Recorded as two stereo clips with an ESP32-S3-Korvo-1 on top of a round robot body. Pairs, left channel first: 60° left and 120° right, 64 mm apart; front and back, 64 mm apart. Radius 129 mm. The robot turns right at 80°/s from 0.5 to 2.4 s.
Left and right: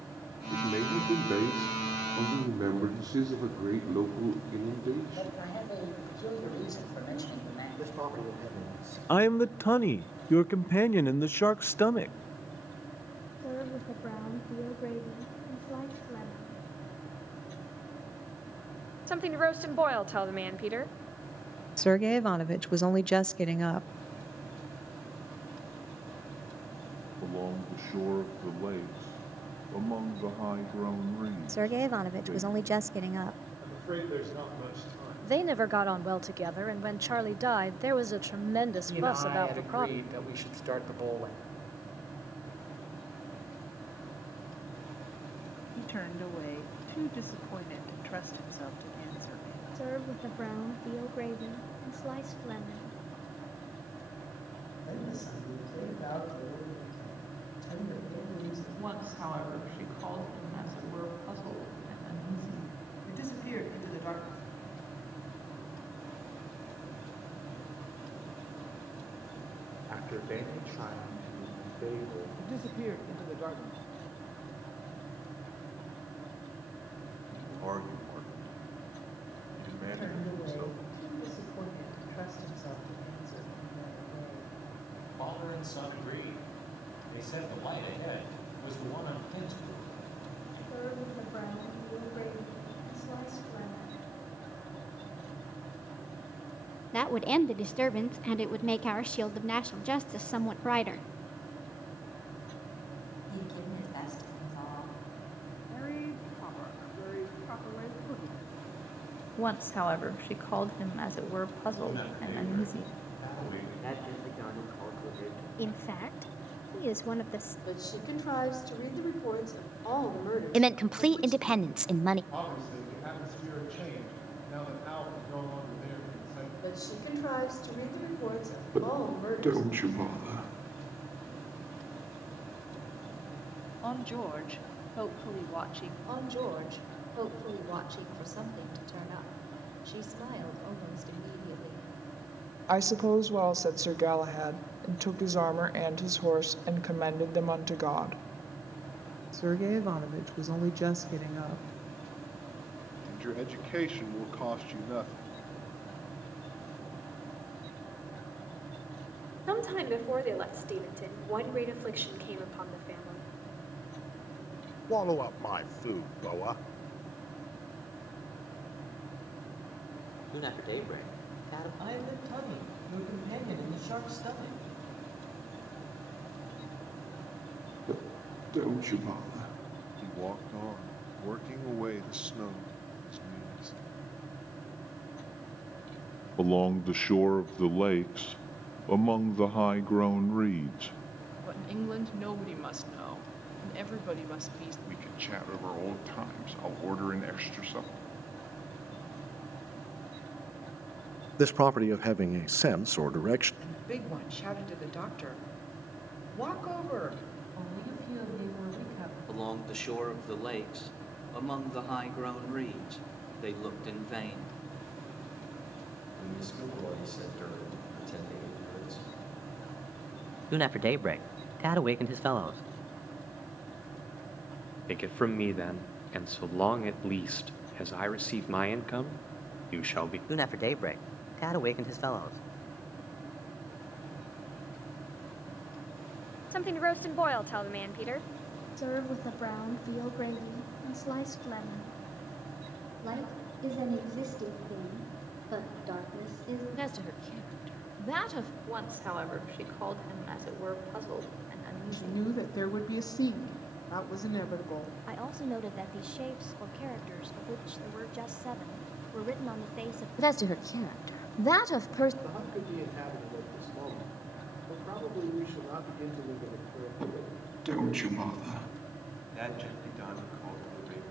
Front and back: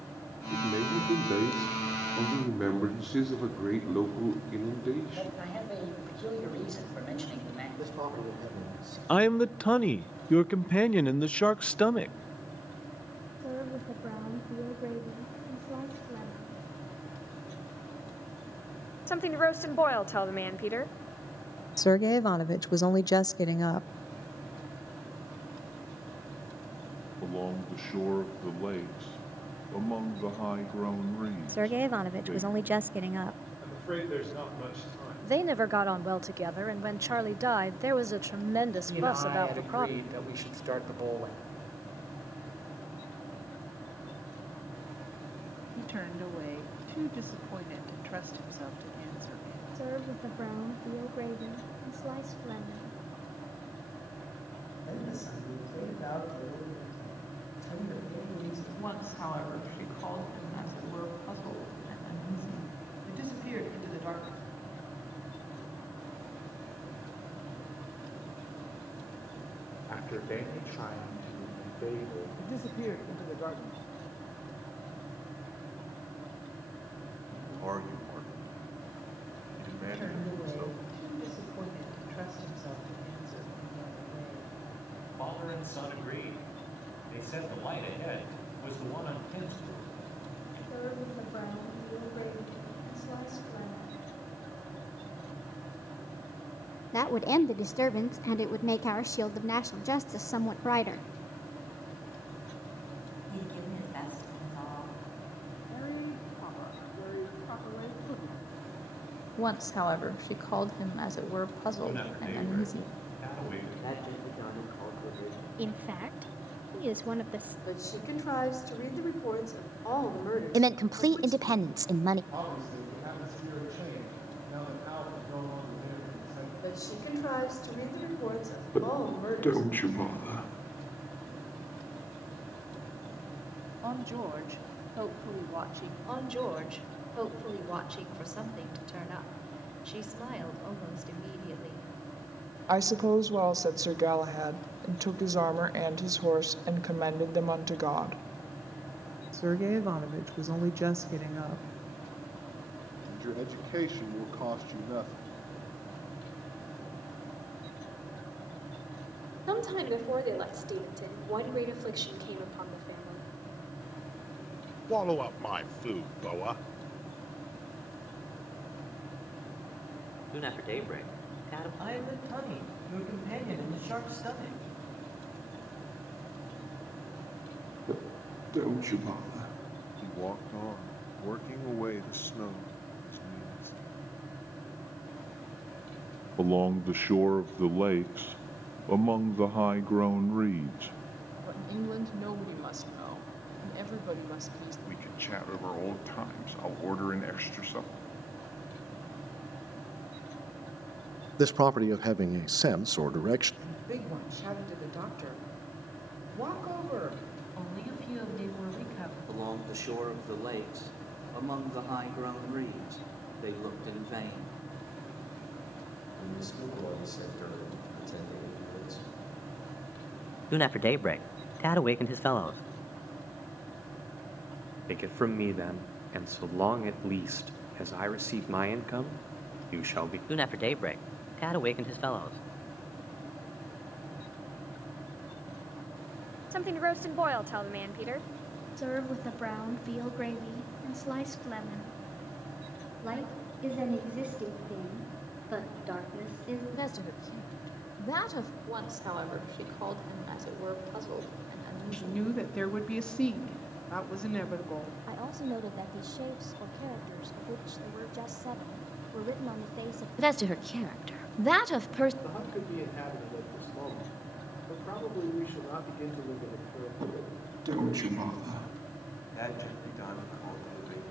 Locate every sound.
0.5 s a man speaking: 115° left, 2.5 m; by 6.2 s 90° right, 2.5 m
5.2 s a man speaking: 85° left, 7 m
7.8 s a man speaking: 175° right, 4.5 m
9.1 s a man speaking: 60° left, 0.5 m
13.4 s a woman speaking: 125° left, 2.5 m
19.1 s a woman speaking: 55° right, 0.9 m
21.8 s a woman speaking: 15° right, 0.6 m
27.2 s a man speaking: 80° right, 1.7 m
31.5 s a woman speaking: 130° right, 0.8 m
33.6 s a man speaking: 80° right, 5 m
35.2 s a woman speaking: 145° right, 0.8 m
38.9 s a man speaking: 150° right, 4 m
45.8 s a woman speaking: 120° left, 1.4 m
49.8 s a woman speaking: 155° left, 1.2 m
54.9 s a man speaking: 40° left, 8.5 m
58.8 s a woman speaking: 55° right, 9 m
63.1 s a man speaking: 115° left, 7.5 m
69.9 s a man speaking: 55° right, 4.5 m
72.4 s a man speaking: 45° right, 1.9 m
77.3 s a man speaking: 140° right, 5.5 m
79.8 s a woman speaking: 100° left, 4 m
85.2 s a man speaking: 55° left, 8 m
90.7 s a woman speaking: 20° left, 7.5 m
96.9 s a woman speaking: 5° right, 0.7 m
103.3 s a woman speaking: 65° left, 8.5 m
105.7 s a woman speaking: straight ahead, 2.5 m
109.4 s a woman speaking: 5° left, 1.8 m
111.8 s a man speaking: 65° left, 8.5 m
113.8 s a man speaking: 5° right, 4 m
115.6 s a woman speaking: 115° left, 1.2 m
117.7 s a woman speaking: 40° left, 3 m
120.5 s a woman speaking: 165° left, 0.8 m
122.3 s a man speaking: 140° left, 6.5 m
126.6 s a woman speaking: 35° left, 6 m
128.7 s a man speaking: 60° right, 3.5 m
133.8 s a woman speaking: 135° left, 2.0 m
136.1 s a woman speaking: 100° right, 3.5 m
142.7 s a woman speaking: 150° right, 1.4 m
149.3 s a woman speaking: 145° right, 1.4 m
153.0 s a man speaking: 165° left, 2.5 m
159.5 s a woman speaking: 175° right, 4 m
164.9 s a man speaking: 80° left, 0.5 m
170.3 s a man speaking: 65° left, 3 m
171.8 s a man speaking: 110° right, 6.5 m
177.9 s a man speaking: 145° right, 3 m
180.0 s a man speaking: 45° right, 1.4 m
186.4 s a man speaking: 130° left, 0.6 m
191.4 s a woman speaking: 165° left, 2 m
194.9 s a man speaking: 50° right, 2 m
201.4 s a man speaking: 165° right, 0.7 m
203.6 s a woman speaking: 140° left, 4.5 m
207.6 s a woman speaking: 80° right, 7 m
209.3 s a man speaking: 140° left, 3.5 m
216.2 s a man speaking: 20° right, 6.5 m
220.5 s a man speaking: 60° right, 0.6 m
224.9 s a man speaking: 130° left, 1.1 m
230.3 s a man speaking: 55° left, 0.6 m
236.5 s a woman speaking: 125° left, 0.6 m
238.8 s a woman speaking: 85° left, 2.0 m
243.0 s a woman speaking: 110° right, 3 m
246.7 s a woman speaking: 20° right, 1.9 m
248.7 s a woman speaking: straight behind, 4 m
251.9 s a woman speaking: 75° left, 1.9 m
255.1 s a woman speaking: 165° left, 1.4 m
260.2 s a woman speaking: 90° left, 0.9 m
262.2 s a man speaking: 60° right, 4 m
267.0 s a man speaking: 155° left, 8 m
269.4 s a man speaking: 40° right, 8 m